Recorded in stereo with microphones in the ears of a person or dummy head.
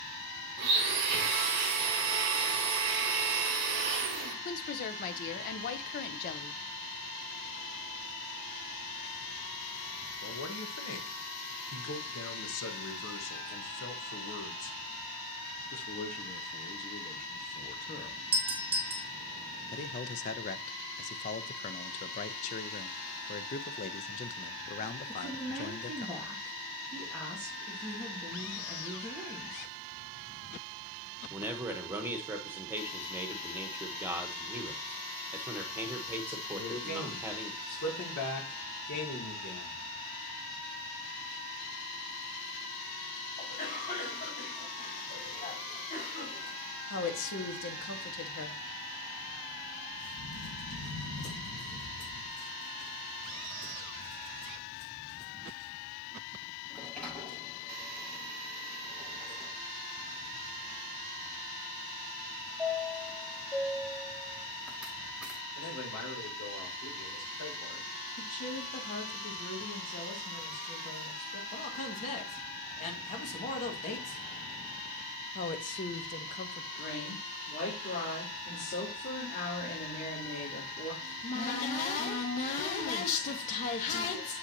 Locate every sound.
0.6 s a blender: 40° right (ahead or behind), 1.1 m
4.5 s a woman speaking: 50° left (ahead or behind), 0.7 m
10.2 s a man speaking: 70° left (ahead or behind), 1.3 m
15.7 s a man speaking: 45° left (ahead or behind), 1.3 m
18.3 s a doorbell: 20° right (ahead or behind), 0.8 m
19.7 s a man speaking: 40° left (ahead or behind), 0.6 m
25.1 s a woman speaking: 15° left (ahead or behind), 1.9 m
31.3 s a man speaking: 10° right (ahead or behind), 1.0 m
36.5 s a man speaking: 70° left (ahead or behind), 2.5 m
43.4 s a cough: 45° left (ahead or behind), 5 m
46.9 s a woman speaking: 75° left (ahead or behind), 1.5 m
49.9 s footsteps: 70° left (ahead or behind), 4 m; by 56.0 s 45° left (ahead or behind), 6.5 m
56.7 s a sliding door: 5° left (ahead or behind), 1.0 m
62.6 s a chime: 5° right (ahead or behind), 1.2 m
65.5 s a man speaking: 85° left, 5.5 m
68.2 s a woman speaking: 45° left (ahead or behind), 1.9 m
71.5 s a man speaking: 40° left (ahead or behind), 1.9 m
75.3 s a woman speaking: 40° left (ahead or behind), 0.9 m
76.8 s a woman speaking: 45° left (ahead or behind), 3 m
81.0 s a cupboard door: 45° left (ahead or behind), 1.3 m